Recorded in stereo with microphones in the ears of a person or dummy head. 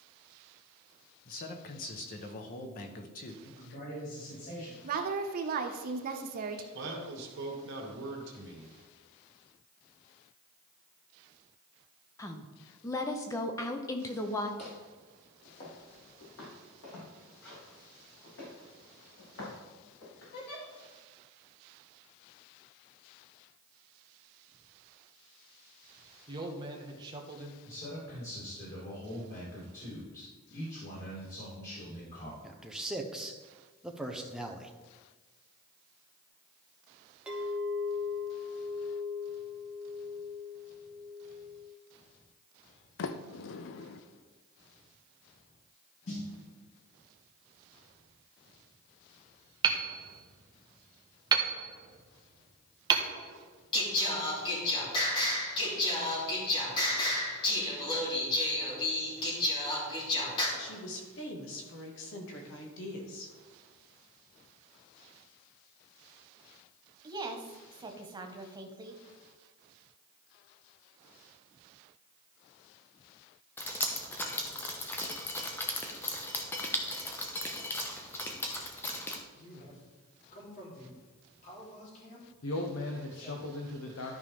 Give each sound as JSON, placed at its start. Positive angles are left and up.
{"t": 1.2, "sound": "a man speaking", "side_deg": 45, "distance_m": 1.1}
{"t": 3.4, "sound": "a man speaking", "side_deg": 70, "distance_m": 3.5}
{"t": 4.8, "sound": "a woman speaking", "side_deg": -50, "distance_m": 1.0}
{"t": 6.7, "sound": "a man speaking", "side_deg": -70, "distance_m": 2.5}
{"t": 12.2, "sound": "a woman speaking", "side_deg": 15, "distance_m": 0.6}
{"t": 14.6, "sound": "footsteps", "side_deg": 35, "distance_m": 2.5}
{"t": 20.3, "sound": "a giggle", "side_deg": 60, "distance_m": 3.5}
{"t": 26.3, "sound": "a man speaking", "side_deg": -25, "distance_m": 1.5}
{"t": 27.6, "sound": "a man speaking", "side_deg": 50, "distance_m": 3.0}
{"t": 32.4, "sound": "a man speaking", "side_deg": -5, "distance_m": 0.9}
{"t": 37.3, "sound": "a clink", "side_deg": -10, "distance_m": 1.3}
{"t": 43.0, "sound": "a sliding door", "side_deg": 60, "distance_m": 0.6}
{"t": 46.1, "sound": "a snare drum", "side_deg": 65, "distance_m": 4.0}
{"t": 49.6, "sound": "hammering", "side_deg": -25, "distance_m": 1.3}
{"t": 53.7, "sound": "singing", "side_deg": 25, "distance_m": 3.5}
{"t": 60.6, "sound": "a woman speaking", "side_deg": 70, "distance_m": 2.0}
{"t": 67.0, "sound": "a woman speaking", "side_deg": -20, "distance_m": 1.3}
{"t": 73.6, "sound": "dripping", "side_deg": 10, "distance_m": 1.1}
{"t": 79.3, "sound": "a man speaking", "side_deg": 40, "distance_m": 3.5}
{"t": 82.4, "sound": "a man speaking", "side_deg": 85, "distance_m": 0.9}